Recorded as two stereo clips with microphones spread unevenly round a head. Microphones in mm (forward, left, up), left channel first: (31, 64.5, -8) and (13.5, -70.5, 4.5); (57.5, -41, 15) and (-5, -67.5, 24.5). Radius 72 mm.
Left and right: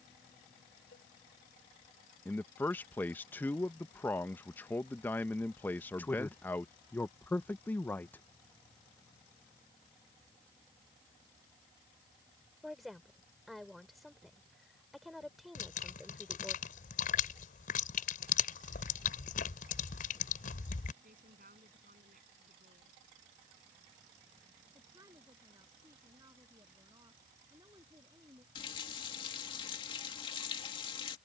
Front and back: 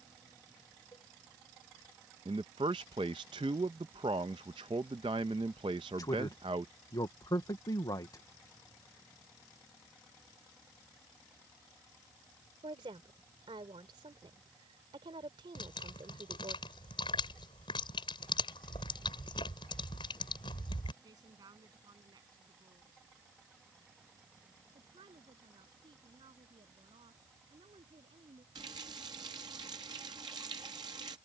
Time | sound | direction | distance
0.9 | a cowbell | 85° left | ?
2.2 | a man speaking | 160° left | ?
6.0 | a man speaking | 10° left | ?
12.6 | a woman speaking | 175° left | ?
15.6 | dripping | 55° left | ?
21.0 | a woman speaking | 135° right | ?
24.7 | a woman speaking | 170° right | ?
28.6 | a running tap | 145° left | ?